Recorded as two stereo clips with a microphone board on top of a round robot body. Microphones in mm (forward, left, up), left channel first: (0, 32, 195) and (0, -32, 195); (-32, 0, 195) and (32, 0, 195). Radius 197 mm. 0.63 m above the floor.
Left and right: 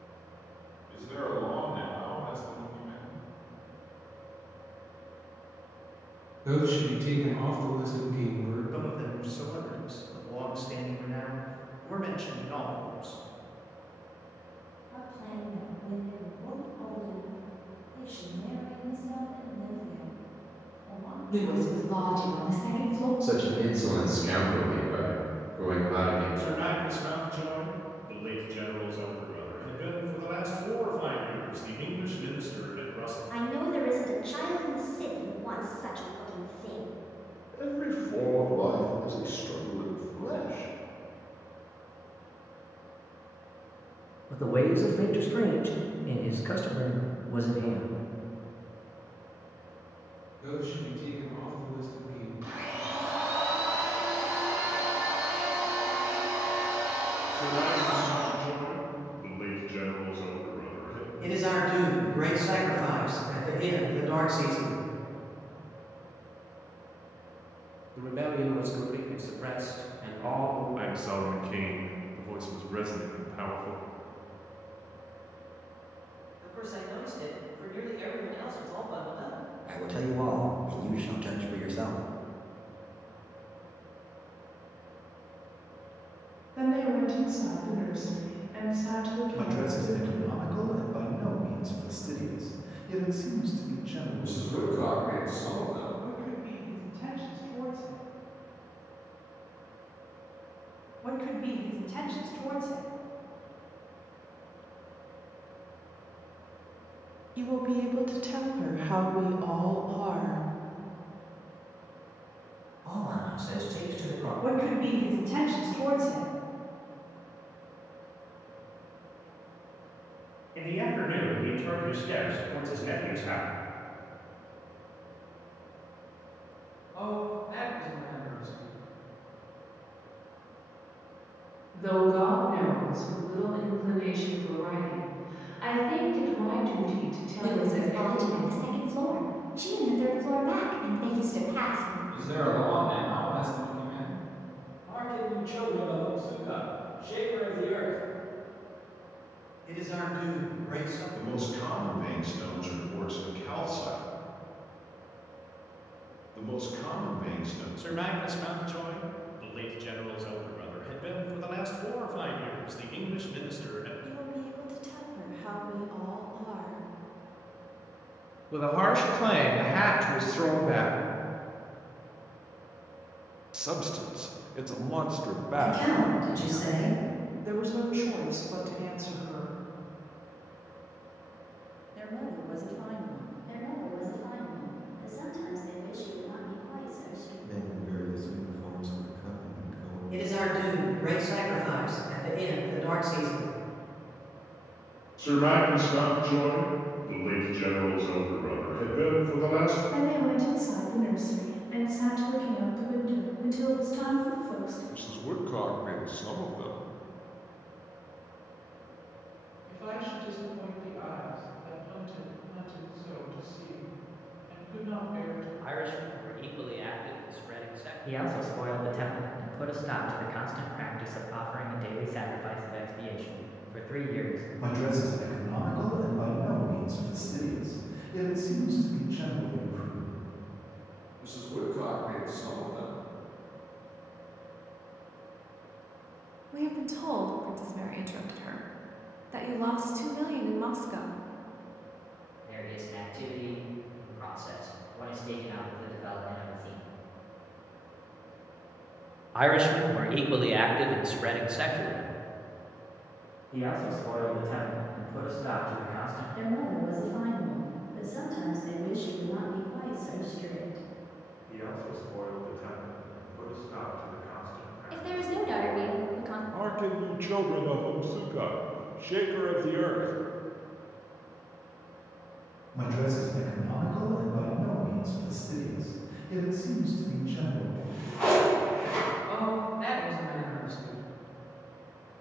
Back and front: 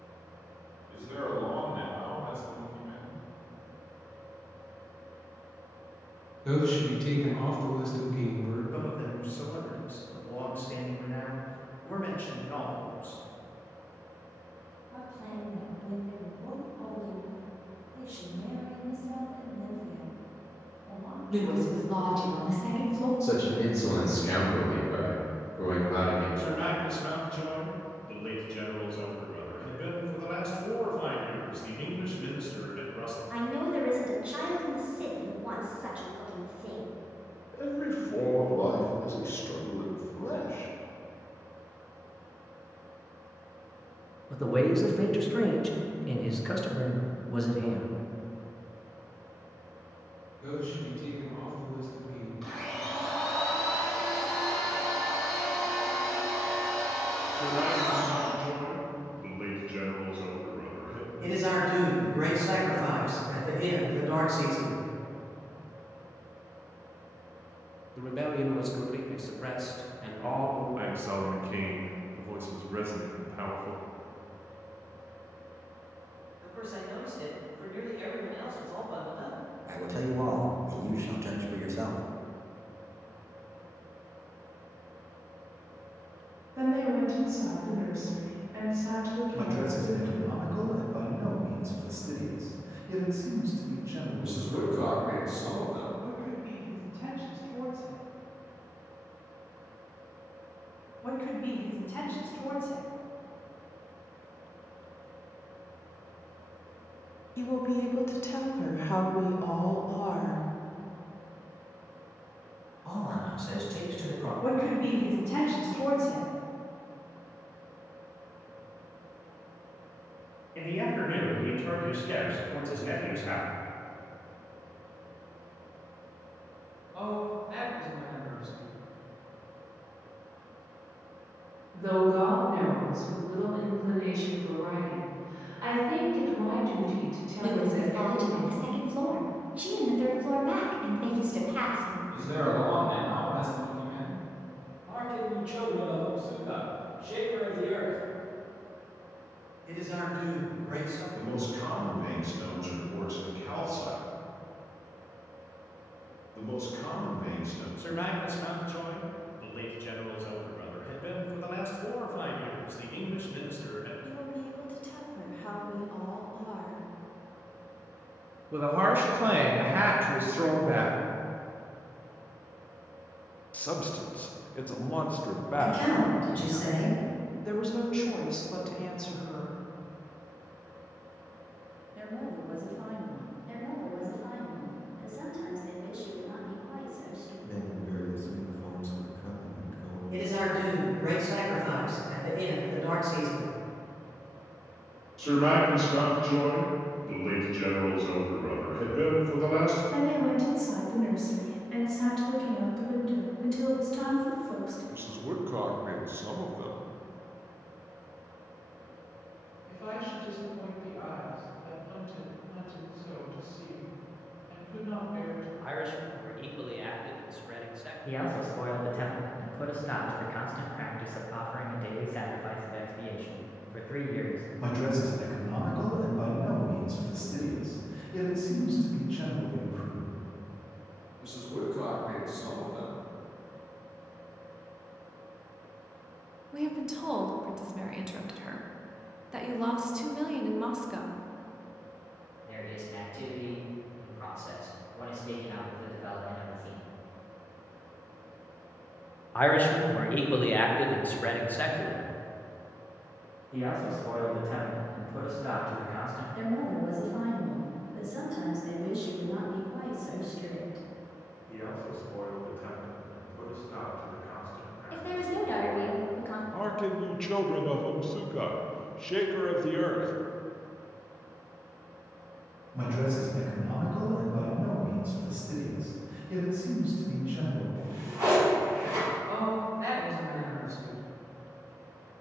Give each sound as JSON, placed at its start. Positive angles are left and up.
{"t": 0.9, "sound": "a man speaking", "azimuth_deg": 40, "distance_m": 1.4}
{"t": 6.5, "sound": "a man speaking", "azimuth_deg": -105, "distance_m": 1.1}
{"t": 8.7, "sound": "a man speaking", "azimuth_deg": 165, "distance_m": 1.0}
{"t": 14.9, "sound": "a woman speaking", "azimuth_deg": 45, "distance_m": 1.6}
{"t": 21.3, "sound": "a woman speaking", "azimuth_deg": 80, "distance_m": 1.3}
{"t": 23.2, "sound": "a man speaking", "azimuth_deg": -150, "distance_m": 0.8}
{"t": 26.4, "sound": "a man speaking", "azimuth_deg": -110, "distance_m": 1.4}
{"t": 33.3, "sound": "a woman speaking", "azimuth_deg": 35, "distance_m": 1.1}
{"t": 37.5, "sound": "a man speaking", "azimuth_deg": 140, "distance_m": 0.7}
{"t": 44.3, "sound": "a man speaking", "azimuth_deg": 95, "distance_m": 0.7}
{"t": 50.4, "sound": "a man speaking", "azimuth_deg": 115, "distance_m": 1.8}
{"t": 52.4, "sound": "a blender", "azimuth_deg": -100, "distance_m": 1.4}
{"t": 57.3, "sound": "a man speaking", "azimuth_deg": 55, "distance_m": 0.7}
{"t": 61.2, "sound": "a man speaking", "azimuth_deg": -30, "distance_m": 1.0}
{"t": 68.0, "sound": "a man speaking", "azimuth_deg": -95, "distance_m": 0.6}
{"t": 70.8, "sound": "a man speaking", "azimuth_deg": -25, "distance_m": 0.5}
{"t": 76.4, "sound": "a man speaking", "azimuth_deg": -55, "distance_m": 1.4}
{"t": 79.7, "sound": "a man speaking", "azimuth_deg": -25, "distance_m": 0.7}
{"t": 86.6, "sound": "a woman speaking", "azimuth_deg": -20, "distance_m": 1.1}
{"t": 89.3, "sound": "a man speaking", "azimuth_deg": -10, "distance_m": 1.0}
{"t": 94.2, "sound": "a man speaking", "azimuth_deg": 70, "distance_m": 1.3}
{"t": 96.0, "sound": "a woman speaking", "azimuth_deg": -35, "distance_m": 1.7}
{"t": 101.0, "sound": "a woman speaking", "azimuth_deg": 150, "distance_m": 1.0}
{"t": 107.4, "sound": "a woman speaking", "azimuth_deg": -145, "distance_m": 0.6}
{"t": 112.8, "sound": "a man speaking", "azimuth_deg": -105, "distance_m": 1.2}
{"t": 114.4, "sound": "a woman speaking", "azimuth_deg": -135, "distance_m": 0.9}
{"t": 120.5, "sound": "a man speaking", "azimuth_deg": 125, "distance_m": 1.9}
{"t": 126.9, "sound": "a man speaking", "azimuth_deg": 75, "distance_m": 1.3}
{"t": 131.7, "sound": "a woman speaking", "azimuth_deg": 15, "distance_m": 1.1}
{"t": 137.4, "sound": "a woman speaking", "azimuth_deg": -60, "distance_m": 0.9}
{"t": 142.1, "sound": "a man speaking", "azimuth_deg": -35, "distance_m": 1.7}
{"t": 144.9, "sound": "a man speaking", "azimuth_deg": 70, "distance_m": 1.7}
{"t": 149.7, "sound": "a man speaking", "azimuth_deg": 45, "distance_m": 1.6}
{"t": 151.1, "sound": "a man speaking", "azimuth_deg": 10, "distance_m": 1.2}
{"t": 156.3, "sound": "a man speaking", "azimuth_deg": 165, "distance_m": 1.0}
{"t": 157.8, "sound": "a man speaking", "azimuth_deg": 175, "distance_m": 0.8}
{"t": 164.0, "sound": "a woman speaking", "azimuth_deg": -145, "distance_m": 0.8}
{"t": 168.5, "sound": "a woman speaking", "azimuth_deg": 15, "distance_m": 0.6}
{"t": 173.5, "sound": "a man speaking", "azimuth_deg": -150, "distance_m": 0.5}
{"t": 175.6, "sound": "a woman speaking", "azimuth_deg": 115, "distance_m": 1.8}
{"t": 177.4, "sound": "a woman speaking", "azimuth_deg": -110, "distance_m": 0.8}
{"t": 181.9, "sound": "a woman speaking", "azimuth_deg": -10, "distance_m": 0.8}
{"t": 183.5, "sound": "a woman speaking", "azimuth_deg": 70, "distance_m": 1.3}
{"t": 187.4, "sound": "a man speaking", "azimuth_deg": 155, "distance_m": 0.9}
{"t": 190.1, "sound": "a man speaking", "azimuth_deg": -15, "distance_m": 1.2}
{"t": 195.2, "sound": "a man speaking", "azimuth_deg": 95, "distance_m": 1.9}
{"t": 199.9, "sound": "a woman speaking", "azimuth_deg": 100, "distance_m": 1.7}
{"t": 204.9, "sound": "a man speaking", "azimuth_deg": 35, "distance_m": 0.6}
{"t": 209.7, "sound": "a woman speaking", "azimuth_deg": -150, "distance_m": 1.5}
{"t": 215.6, "sound": "a man speaking", "azimuth_deg": -60, "distance_m": 0.8}
{"t": 218.1, "sound": "a man speaking", "azimuth_deg": 155, "distance_m": 0.6}
{"t": 224.6, "sound": "a man speaking", "azimuth_deg": 105, "distance_m": 1.7}
{"t": 231.2, "sound": "a man speaking", "azimuth_deg": -75, "distance_m": 1.3}
{"t": 236.5, "sound": "a woman speaking", "azimuth_deg": -75, "distance_m": 0.6}
{"t": 242.4, "sound": "a man speaking", "azimuth_deg": 135, "distance_m": 1.8}
{"t": 249.3, "sound": "a man speaking", "azimuth_deg": -150, "distance_m": 0.6}
{"t": 253.5, "sound": "a man speaking", "azimuth_deg": 85, "distance_m": 1.2}
{"t": 256.3, "sound": "a woman speaking", "azimuth_deg": 75, "distance_m": 2.0}
{"t": 261.5, "sound": "a man speaking", "azimuth_deg": 140, "distance_m": 1.3}
{"t": 264.9, "sound": "a woman speaking", "azimuth_deg": -160, "distance_m": 0.8}
{"t": 266.5, "sound": "a man speaking", "azimuth_deg": -105, "distance_m": 0.6}
{"t": 272.7, "sound": "a man speaking", "azimuth_deg": 60, "distance_m": 2.0}
{"t": 277.8, "sound": "a drawer", "azimuth_deg": 30, "distance_m": 1.3}
{"t": 279.3, "sound": "a man speaking", "azimuth_deg": 25, "distance_m": 1.1}